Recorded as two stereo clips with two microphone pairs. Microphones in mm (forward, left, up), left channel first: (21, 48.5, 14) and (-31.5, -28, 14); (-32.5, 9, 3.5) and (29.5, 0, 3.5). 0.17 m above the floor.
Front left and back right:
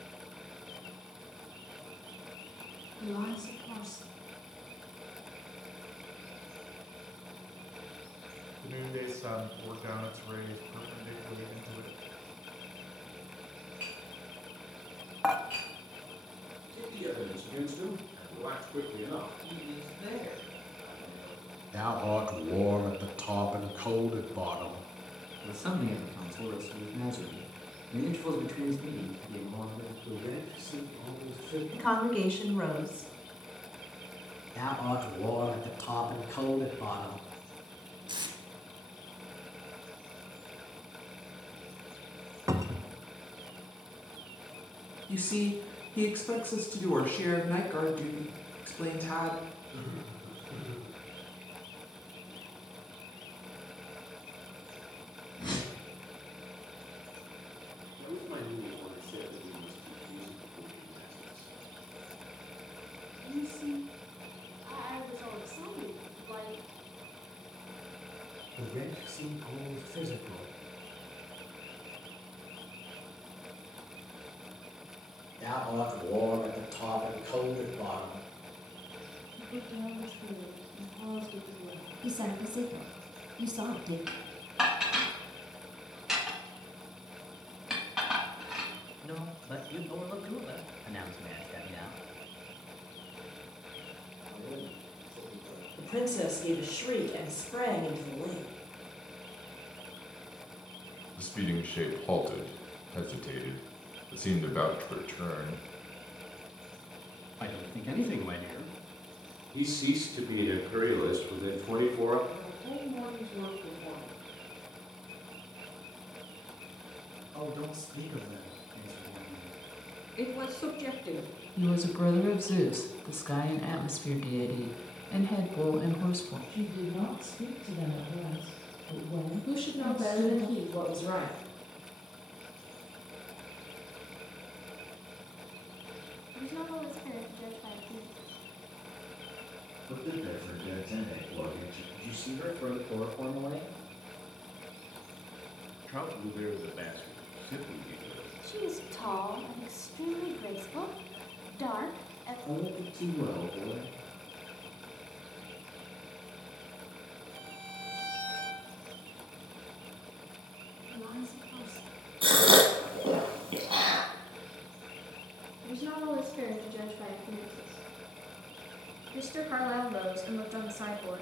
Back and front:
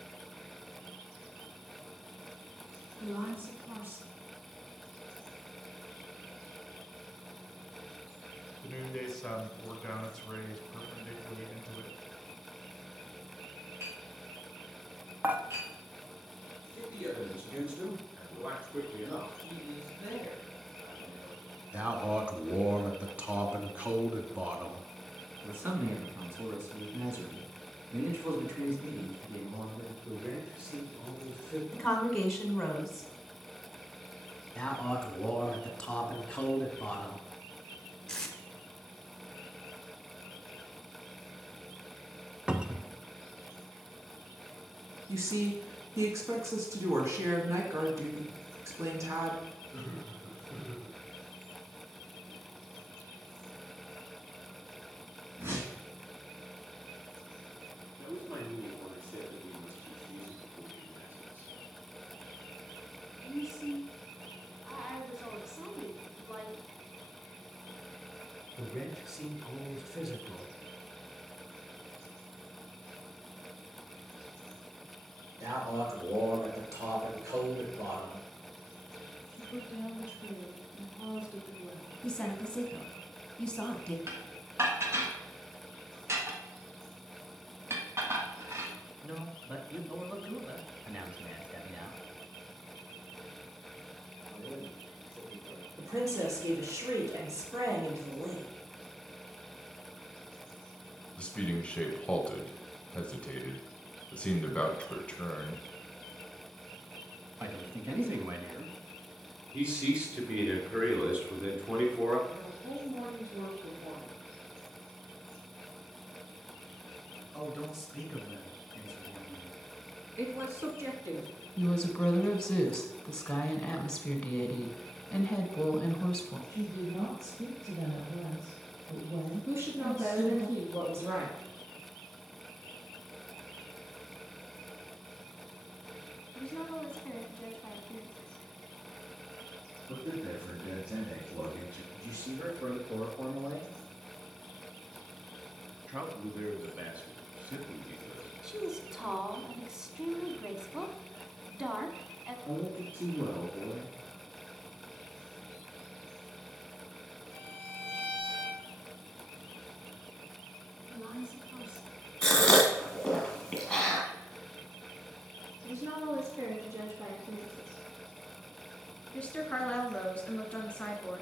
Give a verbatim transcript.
Nuansa pasta. The noonday sun poured down its rays perpendicularly into it. Take the evidence against him, and we'll act quickly enough. He was there. Thou art warm at the top and cold at bottom. There was something in the contours he was measuring. The intervals between his knees could be more than the reticent always. The congregation rose. Thou art warm at the top and cold at bottom. You see, he expects us to do our share of night guard duty, explained Tad. You see, I was all excited, like... The rent seemed all physical. Thou art warm at the top and cold at bottom. He put down the tree and paused at the door. He sent the signal. You saw it, didn't you? No, but you go and look through it, announced Mayor stepping down. The princess gave a shriek and sprang into the lake. The speeding shape halted, hesitated. It seemed about to return. I don't think anything went here. He ceased to be an imperialist within twenty-four hours. The whole morning's work was done. Oh, don't speak of that. It was subjective. He was a brother of Zeus, the sky and atmosphere deity, and had bull and horseful. She did not speak to them at once, but when who should know better than he what was right? There's no Holy Spirit to judge by appearances. Look at that for a ten day vlog. Did you see her throw the chloroform away? Trout Blueberry was a bastard. Simply ridiculous. She is tall and extremely graceful, dark, and... I look at too well, boy. There's not always fair to judge by appearances. Mister Carlyle rose and looked on the sideboard.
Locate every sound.
3.0 s a woman speaking: 35° left, 2.5 m
8.6 s a man speaking: 110° right, 1.4 m
13.8 s tapping: 50° right, 4 m
15.2 s dishes clattering: 30° right, 0.9 m
16.7 s a man speaking: 70° right, 3 m
19.4 s a man speaking: 50° right, 2 m
21.7 s a man speaking: 60° right, 1.3 m
25.4 s a man speaking: 45° right, 2 m
30.1 s a man speaking: 85° right, 3.5 m
31.7 s a woman speaking: 95° left, 1.4 m
34.5 s a man speaking: 100° left, 1.8 m
38.1 s tape being pulled: 110° right, 1.1 m
42.5 s a cupboard door: 80° right, 0.5 m
45.1 s a woman speaking: 10° right, 2 m
49.7 s laughter: 75° right, 3.5 m
55.4 s a whoosh: 30° left, 3 m
58.0 s a man speaking: 65° right, 4 m
63.2 s a woman speaking: 85° right, 1.2 m
68.6 s a man speaking: 95° right, 1.6 m
75.4 s a man speaking: 10° left, 4 m
79.3 s a woman speaking: 80° right, 2 m
82.0 s a woman speaking: 120° right, 1.5 m
84.1 s dishes clattering: 40° right, 1.4 m
89.0 s a man speaking: straight ahead, 1.0 m
94.3 s a man speaking: 75° right, 4 m
95.8 s a woman speaking: 15° left, 3 m
101.2 s a man speaking: 115° left, 1.1 m
107.4 s a man speaking: straight ahead, 1.1 m
109.5 s a man speaking: 80° right, 2.5 m
112.3 s a woman speaking: 5° left, 3.5 m
117.3 s a man speaking: 95° right, 2 m
120.2 s a woman speaking: 20° left, 2 m
121.6 s a woman speaking: 105° left, 1.3 m
126.5 s a woman speaking: 20° left, 3 m
129.5 s a woman speaking: 30° left, 3 m
136.3 s a woman speaking: 100° left, 1.9 m
139.9 s a man speaking: 55° right, 2.5 m
141.9 s a man speaking: 5° right, 4.5 m
145.9 s a man speaking: 15° left, 1.1 m
148.4 s a woman speaking: 65° left, 1.2 m
152.4 s a man speaking: 35° left, 2 m
157.3 s a violin: 55° right, 3.5 m
160.9 s a woman speaking: 75° right, 1.8 m
162.2 s a gasp: 105° right, 2.5 m
165.6 s a woman speaking: 45° right, 3.5 m
169.1 s a woman speaking: 140° right, 1.7 m